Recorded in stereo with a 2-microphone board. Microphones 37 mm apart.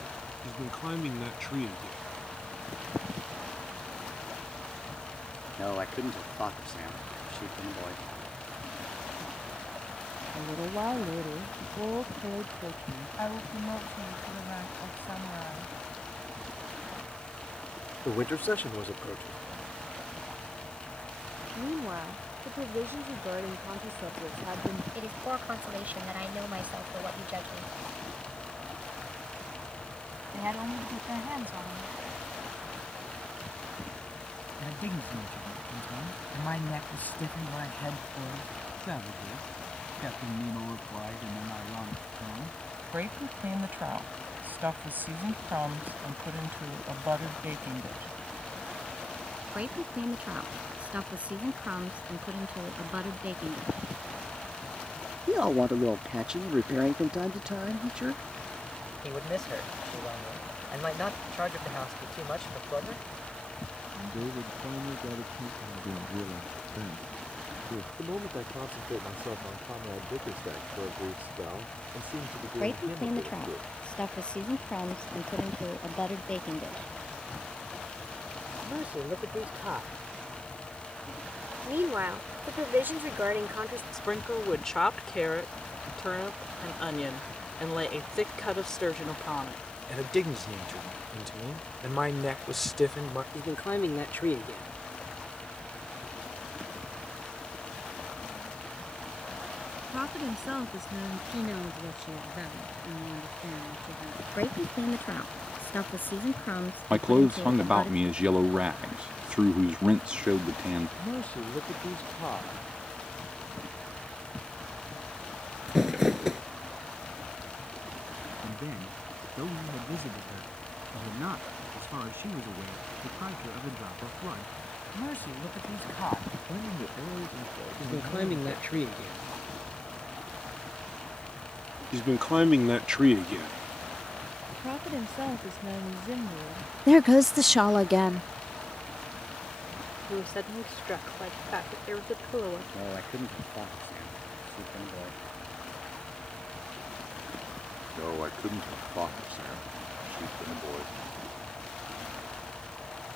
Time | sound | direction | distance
0.4 | a man speaking | 5° left (ahead or behind) | ?
5.6 | a man speaking | 25° left (ahead or behind) | ?
10.3 | a woman speaking | 45° right (ahead or behind) | ?
13.2 | a woman speaking | 70° left (ahead or behind) | ?
18.1 | a man speaking | 55° left (ahead or behind) | ?
21.6 | a woman speaking | 85° right | ?
24.9 | a woman speaking | 45° right (ahead or behind) | ?
30.3 | a woman speaking | 50° right (ahead or behind) | ?
34.6 | a man speaking | 50° left (ahead or behind) | ?
38.7 | a man speaking | 20° left (ahead or behind) | ?
42.9 | a woman speaking | 55° right (ahead or behind) | ?
49.5 | a woman speaking | 35° right (ahead or behind) | ?
55.3 | a man speaking | 25° right (ahead or behind) | ?
59.0 | a man speaking | 15° left (ahead or behind) | ?
63.9 | a man speaking | 70° right (ahead or behind) | ?
65.6 | a man speaking | 25° right (ahead or behind) | ?
68.0 | a man speaking | 55° right (ahead or behind) | ?
72.6 | a woman speaking | 30° left (ahead or behind) | ?
78.6 | a man speaking | 45° right (ahead or behind) | ?
81.7 | a woman speaking | 65° right (ahead or behind) | ?
83.9 | a woman speaking | 15° left (ahead or behind) | ?
89.9 | a man speaking | 5° left (ahead or behind) | ?
93.3 | a man speaking | 60° left (ahead or behind) | ?
99.8 | a woman speaking | 10° right (ahead or behind) | ?
101.3 | a woman speaking | 15° right (ahead or behind) | ?
104.3 | a woman speaking | 60° left (ahead or behind) | ?
106.9 | a man speaking | 30° right (ahead or behind) | ?
111.0 | a man speaking | 35° left (ahead or behind) | ?
115.7 | crumpling | 15° right (ahead or behind) | ?
118.4 | a man speaking | 80° right | ?
124.9 | a man speaking | 65° left (ahead or behind) | ?
126.5 | a man speaking | 50° left (ahead or behind) | ?
127.8 | a man speaking | 40° left (ahead or behind) | ?
131.9 | a man speaking | 25° right (ahead or behind) | ?
134.5 | a woman speaking | 20° right (ahead or behind) | ?
136.9 | a woman speaking | 10° right (ahead or behind) | ?
140.1 | a woman speaking | 40° left (ahead or behind) | ?
142.7 | a man speaking | 65° left (ahead or behind) | ?
148.0 | a man speaking | 45° right (ahead or behind) | ?